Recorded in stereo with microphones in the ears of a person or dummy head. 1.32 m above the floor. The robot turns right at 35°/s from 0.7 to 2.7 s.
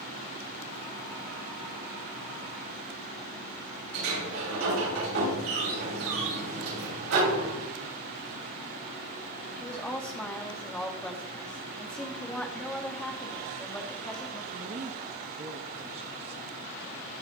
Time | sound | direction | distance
3.9 | a sliding door | 80° right | 3.5 m
9.6 | a woman speaking | 5° left (ahead or behind) | 1.3 m
14.5 | a man speaking | 30° right (ahead or behind) | 0.6 m